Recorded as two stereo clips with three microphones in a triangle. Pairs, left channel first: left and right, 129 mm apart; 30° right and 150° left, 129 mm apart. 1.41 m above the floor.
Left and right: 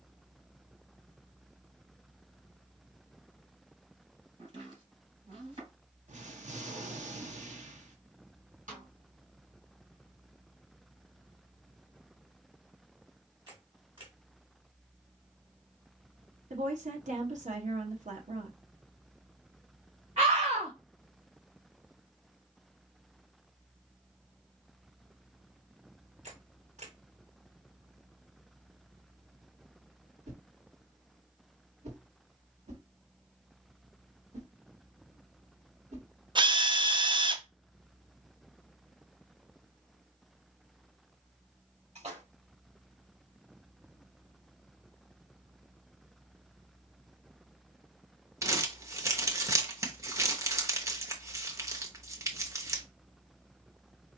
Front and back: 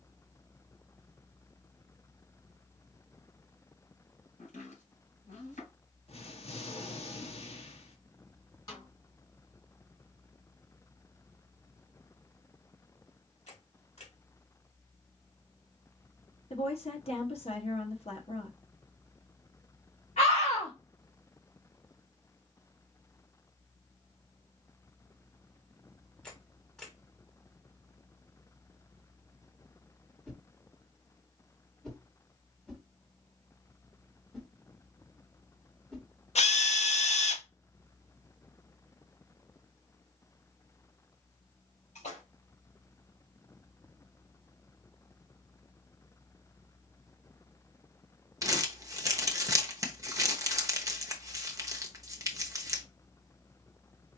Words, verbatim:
The boy sat down beside her on the flat rock. Ah!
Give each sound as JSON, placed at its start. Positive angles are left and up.
{"t": 4.4, "sound": "chopping", "azimuth_deg": -45, "distance_m": 3.5}
{"t": 6.1, "sound": "an explosion", "azimuth_deg": -70, "distance_m": 0.9}
{"t": 8.7, "sound": "a snare drum", "azimuth_deg": -90, "distance_m": 1.9}
{"t": 13.5, "sound": "a camera shutter", "azimuth_deg": -45, "distance_m": 2.0}
{"t": 16.5, "sound": "a woman speaking", "azimuth_deg": -70, "distance_m": 1.1}
{"t": 20.2, "sound": "a scream", "azimuth_deg": -60, "distance_m": 2.5}
{"t": 26.2, "sound": "a camera shutter", "azimuth_deg": -115, "distance_m": 1.5}
{"t": 30.3, "sound": "a whoosh", "azimuth_deg": -115, "distance_m": 1.4}
{"t": 36.4, "sound": "a drill", "azimuth_deg": -40, "distance_m": 0.5}
{"t": 42.0, "sound": "a splash", "azimuth_deg": -60, "distance_m": 3.0}
{"t": 48.4, "sound": "crumpling", "azimuth_deg": -150, "distance_m": 0.9}